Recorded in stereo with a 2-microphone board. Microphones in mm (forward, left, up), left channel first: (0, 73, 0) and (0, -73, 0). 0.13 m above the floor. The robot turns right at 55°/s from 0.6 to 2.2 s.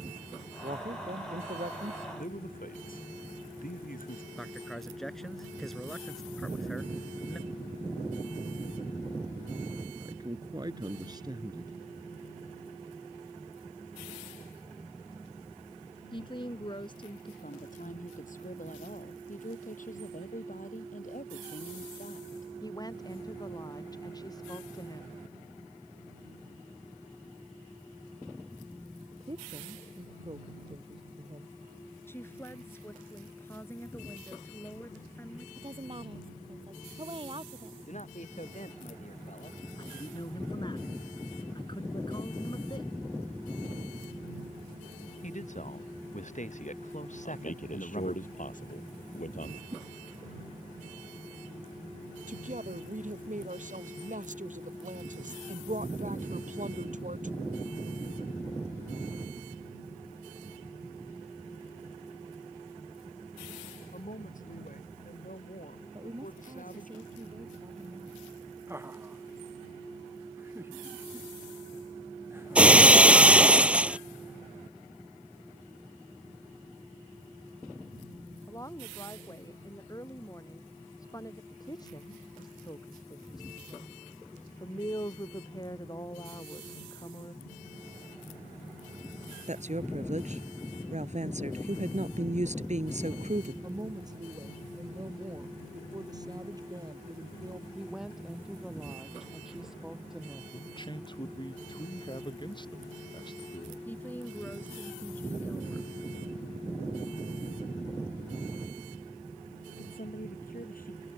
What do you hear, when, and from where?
0.6 s a man speaking: 130° right; by 2.0 s 55° right
2.2 s a man speaking: 75° left (ahead or behind)
4.4 s a man speaking: centre (ahead or behind)
10.0 s a man speaking: 30° right (ahead or behind)
16.1 s a woman speaking: 35° left (ahead or behind)
17.4 s a woman speaking: 65° left (ahead or behind)
22.6 s a woman speaking: 25° left (ahead or behind)
29.1 s a woman speaking: 40° right (ahead or behind)
32.1 s a woman speaking: 15° left (ahead or behind)
35.6 s a woman speaking: 40° right (ahead or behind)
37.9 s a man speaking: 55° left (ahead or behind)
39.8 s a man speaking: 35° left (ahead or behind)
45.2 s a man speaking: 60° left (ahead or behind)
47.2 s a man speaking: 65° left (ahead or behind)
49.7 s a whoosh: 45° right (ahead or behind)
52.3 s a woman speaking: 60° right (ahead or behind)
63.9 s a woman speaking: 65° left (ahead or behind)
65.9 s a woman speaking: 35° right (ahead or behind)
68.7 s laughter: 15° right (ahead or behind)
72.5 s breaking glass: 10° right (ahead or behind)
78.5 s a woman speaking: 25° left (ahead or behind)
81.5 s a woman speaking: 30° left (ahead or behind)
89.5 s a woman speaking: 55° right (ahead or behind)
93.6 s a woman speaking: 30° right (ahead or behind)
97.8 s a woman speaking: 5° right (ahead or behind)
100.5 s a man speaking: 30° left (ahead or behind)
103.8 s a woman speaking: 15° left (ahead or behind)
109.8 s a woman speaking: 75° left (ahead or behind)